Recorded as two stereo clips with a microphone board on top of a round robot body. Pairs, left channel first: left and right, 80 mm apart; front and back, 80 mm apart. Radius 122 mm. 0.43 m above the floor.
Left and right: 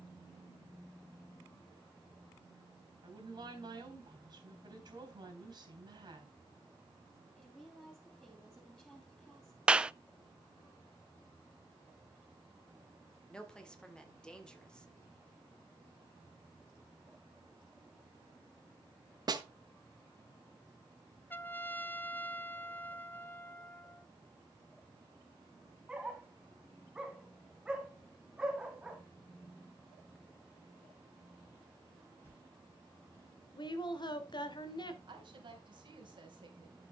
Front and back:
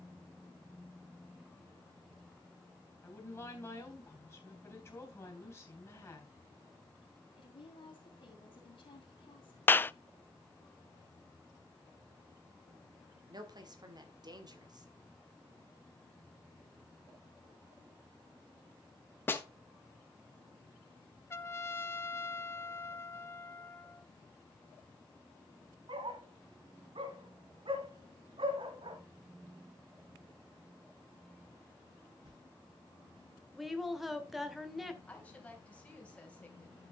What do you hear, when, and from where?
3.0 s a woman speaking: 60° right, 3.5 m
7.4 s a woman speaking: 15° left, 3.5 m
9.7 s a clap: 25° right, 0.5 m
13.3 s a woman speaking: 170° left, 2 m
19.3 s a snare drum: 60° right, 1.4 m
21.3 s a trumpet: 35° left, 0.8 m
25.9 s a dog barking: 170° right, 1.7 m
32.2 s a whoosh: 150° left, 5 m
33.5 s a woman speaking: 90° left, 1.9 m
35.1 s a woman speaking: 75° right, 3 m